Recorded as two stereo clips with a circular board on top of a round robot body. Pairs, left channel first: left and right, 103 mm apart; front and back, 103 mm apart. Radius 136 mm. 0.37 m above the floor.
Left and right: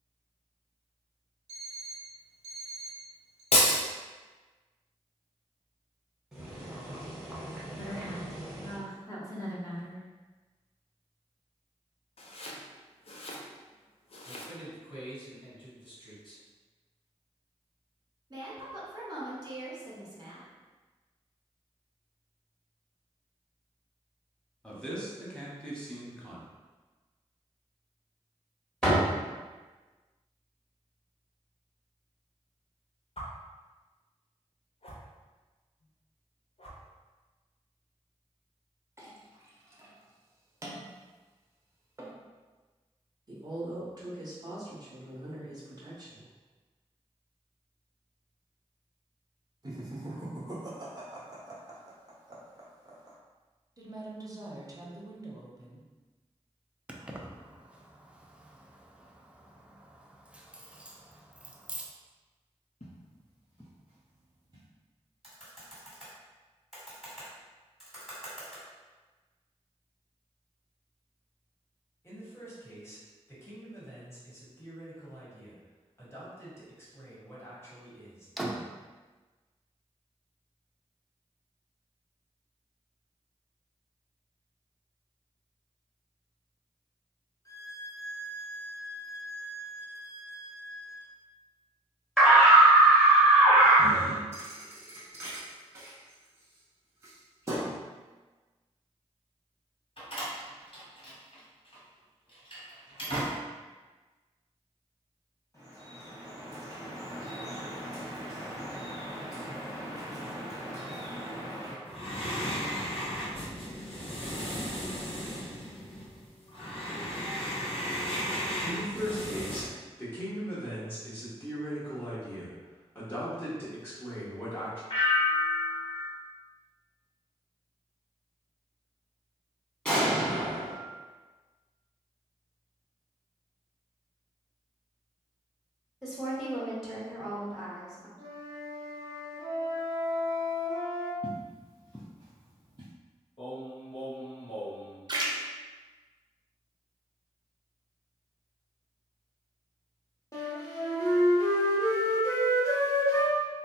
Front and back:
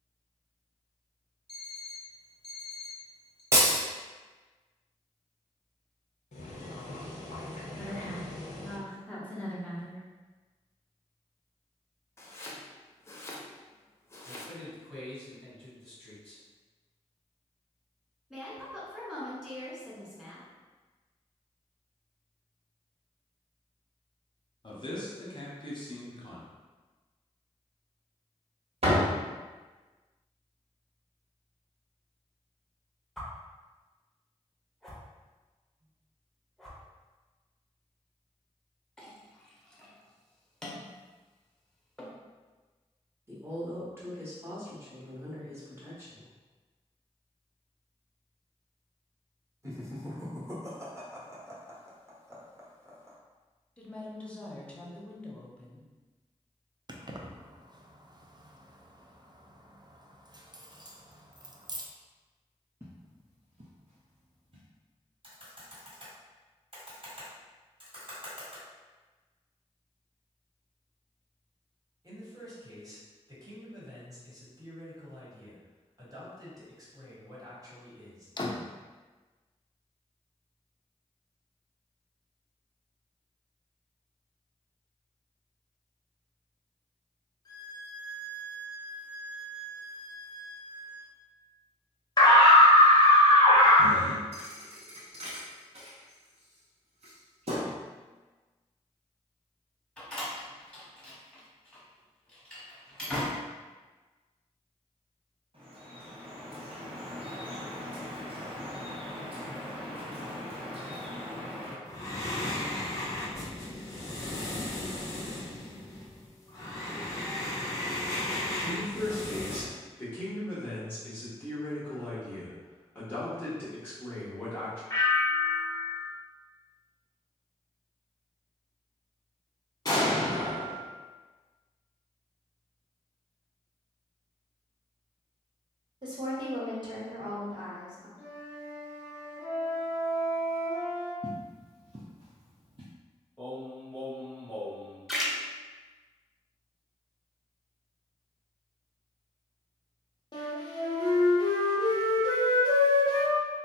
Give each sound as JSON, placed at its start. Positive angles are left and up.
{"t": 1.5, "sound": "an alarm clock", "azimuth_deg": -105, "distance_m": 1.3}
{"t": 3.5, "sound": "breaking glass", "azimuth_deg": 115, "distance_m": 0.6}
{"t": 6.3, "sound": "boiling", "azimuth_deg": -5, "distance_m": 0.6}
{"t": 7.8, "sound": "a woman speaking", "azimuth_deg": 70, "distance_m": 1.2}
{"t": 12.2, "sound": "chopping", "azimuth_deg": 65, "distance_m": 0.5}
{"t": 14.2, "sound": "a man speaking", "azimuth_deg": 90, "distance_m": 1.9}
{"t": 18.3, "sound": "a woman speaking", "azimuth_deg": -100, "distance_m": 1.7}
{"t": 24.6, "sound": "a man speaking", "azimuth_deg": 15, "distance_m": 1.2}
{"t": 28.8, "sound": "a door slam", "azimuth_deg": 175, "distance_m": 1.4}
{"t": 33.2, "sound": "a whoosh", "azimuth_deg": 90, "distance_m": 0.8}
{"t": 39.0, "sound": "a clink", "azimuth_deg": -75, "distance_m": 0.9}
{"t": 43.3, "sound": "a woman speaking", "azimuth_deg": -120, "distance_m": 1.1}
{"t": 49.6, "sound": "laughter", "azimuth_deg": -125, "distance_m": 1.2}
{"t": 53.8, "sound": "a woman speaking", "azimuth_deg": -70, "distance_m": 0.9}
{"t": 56.9, "sound": "keys jangling", "azimuth_deg": -165, "distance_m": 0.5}
{"t": 62.8, "sound": "footsteps", "azimuth_deg": 110, "distance_m": 0.8}
{"t": 65.2, "sound": "typing on a keyboard", "azimuth_deg": -175, "distance_m": 2.0}
{"t": 72.0, "sound": "a man speaking", "azimuth_deg": 145, "distance_m": 1.6}
{"t": 78.4, "sound": "a door slam", "azimuth_deg": 0, "distance_m": 0.5}
{"t": 87.5, "sound": "a violin", "azimuth_deg": 45, "distance_m": 0.7}
{"t": 92.2, "sound": "a scream", "azimuth_deg": 5, "distance_m": 1.0}
{"t": 94.3, "sound": "a thud", "azimuth_deg": -155, "distance_m": 0.5}
{"t": 100.0, "sound": "a door slam", "azimuth_deg": 80, "distance_m": 1.6}
{"t": 105.5, "sound": "dripping", "azimuth_deg": 150, "distance_m": 1.3}
{"t": 111.8, "sound": "breathing", "azimuth_deg": 60, "distance_m": 0.9}
{"t": 118.6, "sound": "a man speaking", "azimuth_deg": 55, "distance_m": 1.2}
{"t": 124.9, "sound": "a bell", "azimuth_deg": 60, "distance_m": 1.0}
{"t": 129.8, "sound": "an explosion", "azimuth_deg": 20, "distance_m": 1.7}
{"t": 136.0, "sound": "a woman speaking", "azimuth_deg": -175, "distance_m": 1.7}
{"t": 138.2, "sound": "a flute", "azimuth_deg": -115, "distance_m": 1.0}
{"t": 141.2, "sound": "footsteps", "azimuth_deg": 125, "distance_m": 0.7}
{"t": 143.4, "sound": "singing", "azimuth_deg": 75, "distance_m": 1.3}
{"t": 145.1, "sound": "a splash", "azimuth_deg": -90, "distance_m": 0.8}
{"t": 150.3, "sound": "a flute", "azimuth_deg": 35, "distance_m": 1.0}